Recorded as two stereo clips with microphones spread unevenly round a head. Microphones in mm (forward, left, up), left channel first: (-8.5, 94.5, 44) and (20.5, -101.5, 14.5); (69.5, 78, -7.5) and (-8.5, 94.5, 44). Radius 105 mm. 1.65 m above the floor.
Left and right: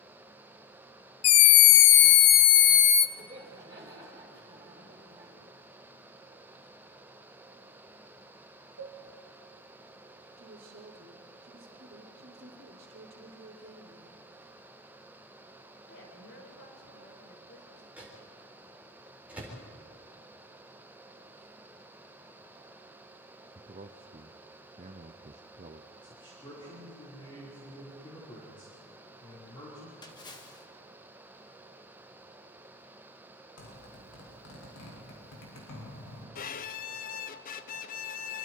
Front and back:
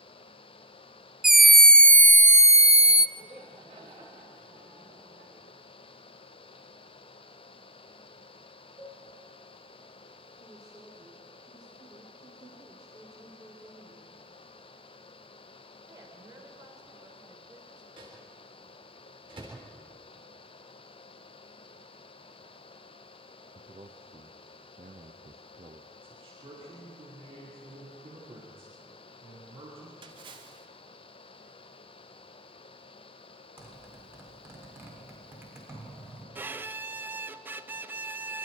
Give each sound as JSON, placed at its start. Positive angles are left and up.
{"t": 1.2, "sound": "a scream", "azimuth_deg": 90, "distance_m": 1.1}
{"t": 3.2, "sound": "laughter", "azimuth_deg": -155, "distance_m": 6.0}
{"t": 8.8, "sound": "a cowbell", "azimuth_deg": -75, "distance_m": 3.0}
{"t": 10.4, "sound": "a woman speaking", "azimuth_deg": -130, "distance_m": 3.5}
{"t": 15.9, "sound": "a woman speaking", "azimuth_deg": 130, "distance_m": 5.5}
{"t": 18.0, "sound": "a microwave", "azimuth_deg": -165, "distance_m": 3.5}
{"t": 23.6, "sound": "a man speaking", "azimuth_deg": -140, "distance_m": 0.7}
{"t": 26.0, "sound": "a man speaking", "azimuth_deg": 165, "distance_m": 5.0}
{"t": 30.0, "sound": "a splash", "azimuth_deg": 170, "distance_m": 2.0}
{"t": 33.6, "sound": "a zipper", "azimuth_deg": 105, "distance_m": 7.0}
{"t": 36.4, "sound": "a violin", "azimuth_deg": 135, "distance_m": 0.6}